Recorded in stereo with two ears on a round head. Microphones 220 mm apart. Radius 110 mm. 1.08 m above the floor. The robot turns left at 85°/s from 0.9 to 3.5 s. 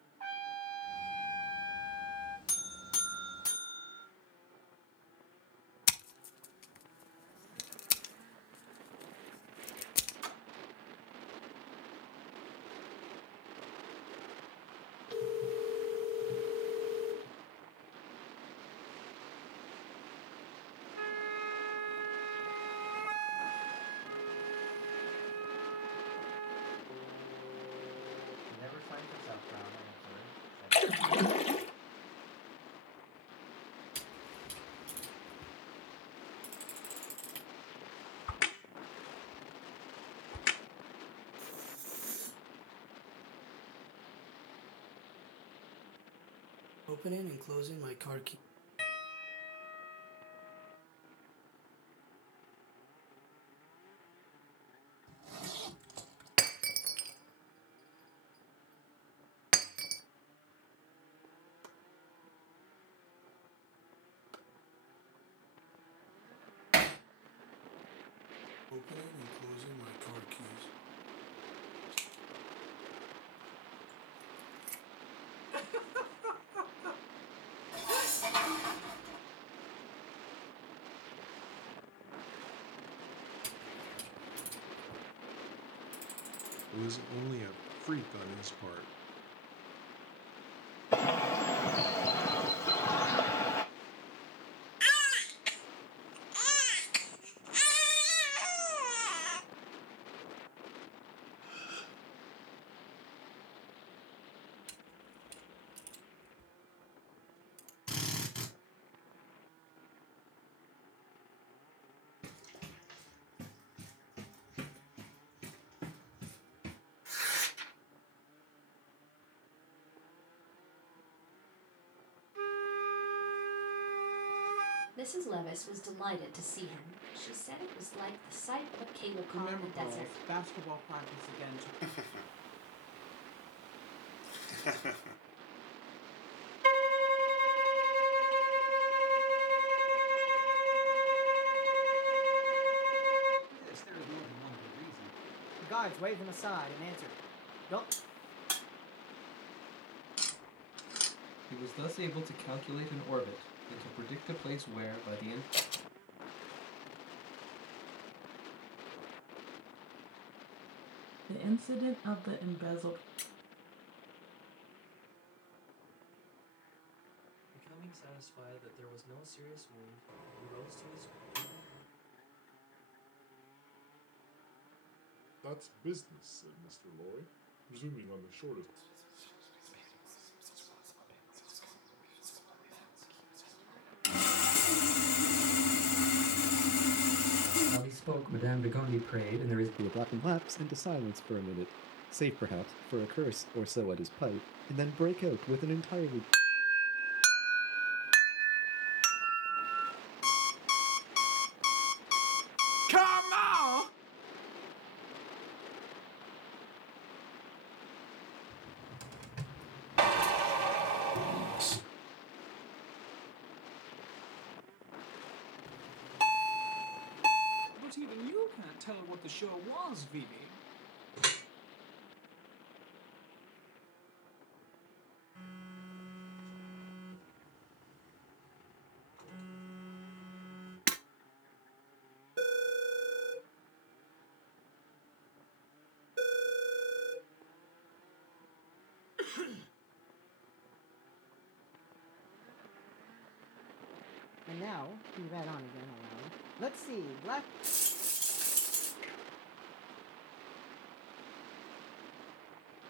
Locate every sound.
0.2 s a trumpet: 155° right, 6 m; by 2.4 s 80° left, 6 m
2.5 s a buzzer: 100° left, 1.8 m; by 4.1 s 15° left, 1.8 m
5.9 s scissors: 35° left (ahead or behind), 0.5 m
10.2 s a splash: 55° right (ahead or behind), 1.3 m
15.1 s a phone ringing: 25° right (ahead or behind), 6 m
20.9 s a flute: 75° right (ahead or behind), 1.8 m
26.9 s singing: 35° right (ahead or behind), 5.5 m
28.5 s a man speaking: 20° right (ahead or behind), 5.5 m
30.7 s a splash: 25° left (ahead or behind), 0.6 m
34.0 s a camera shutter: 25° right (ahead or behind), 5.5 m
38.3 s a crack: 50° left (ahead or behind), 0.9 m
41.4 s a zipper: 40° right (ahead or behind), 2 m
46.9 s keys jangling: 60° right (ahead or behind), 0.6 m
48.8 s a piano: centre (ahead or behind), 2.5 m
55.1 s a zipper: 75° right (ahead or behind), 1.7 m
56.4 s breaking glass: 35° right (ahead or behind), 0.5 m
61.6 s chopping: 65° right (ahead or behind), 1.4 m
66.7 s hammering: 40° right (ahead or behind), 2.5 m
68.7 s keys jangling: 75° right (ahead or behind), 0.9 m
75.5 s a giggle: 60° right (ahead or behind), 2 m
77.7 s dishes clattering: 5° right (ahead or behind), 7 m
83.4 s a camera shutter: 20° right (ahead or behind), 6 m
86.7 s a man speaking: 40° right (ahead or behind), 0.8 m
90.9 s a bird: 10° left (ahead or behind), 0.7 m
94.8 s a baby crying: 5° left (ahead or behind), 0.8 m
101.4 s a gasp: 20° right (ahead or behind), 7 m
104.7 s a camera shutter: 80° right, 1.9 m
107.9 s a drill: 5° left (ahead or behind), 2.5 m
112.2 s running footsteps: 40° right (ahead or behind), 3 m; by 116.8 s 20° right (ahead or behind), 5 m
117.0 s tearing paper: 10° right (ahead or behind), 7 m
122.3 s a flute: 55° right (ahead or behind), 1.7 m
125.0 s a woman speaking: 5° right (ahead or behind), 2.5 m
129.3 s a woman speaking: 25° right (ahead or behind), 0.9 m
131.8 s laughter: 30° left (ahead or behind), 0.9 m
136.6 s a violin: 35° right (ahead or behind), 0.8 m
143.5 s a man speaking: 55° right (ahead or behind), 2.0 m
145.6 s a man speaking: 10° left (ahead or behind), 1.3 m
147.9 s a crack: 10° right (ahead or behind), 1.8 m
150.2 s tapping: 5° left (ahead or behind), 0.8 m
151.5 s a man speaking: 25° left (ahead or behind), 1.4 m
155.5 s scissors: 25° left (ahead or behind), 1.0 m
161.3 s a woman speaking: 65° right (ahead or behind), 1.1 m
163.2 s a squeak: 40° left (ahead or behind), 0.8 m
167.5 s a man speaking: 30° right (ahead or behind), 5.5 m
170.1 s a microwave: 10° right (ahead or behind), 2.5 m
175.4 s a man speaking: 55° right (ahead or behind), 1.4 m
178.8 s whispering: 80° right, 0.6 m
184.0 s sawing: 65° left (ahead or behind), 1.0 m
187.7 s a man speaking: 45° right (ahead or behind), 3.5 m
189.8 s a man speaking: 30° right (ahead or behind), 0.5 m
196.3 s an alarm: 60° right (ahead or behind), 0.7 m
200.2 s an alarm clock: 60° left (ahead or behind), 0.8 m
202.9 s a shout: 65° right (ahead or behind), 0.7 m
208.5 s a cupboard door: 65° right (ahead or behind), 2.5 m
210.0 s a drill: 80° right, 2 m
215.7 s a bell: 30° right (ahead or behind), 2.5 m
217.8 s a man speaking: 80° right, 1.3 m
221.2 s dripping: 45° right (ahead or behind), 2.5 m
225.3 s a phone buzzing: 35° right (ahead or behind), 4 m
230.9 s breaking glass: 40° right (ahead or behind), 1.8 m
232.4 s a phone ringing: 45° right (ahead or behind), 1.9 m
239.2 s a cough: 35° right (ahead or behind), 1.5 m
244.5 s a man speaking: 10° left (ahead or behind), 0.7 m
247.6 s a rattle: 25° right (ahead or behind), 5.5 m
249.0 s a finger snap: 10° right (ahead or behind), 4.5 m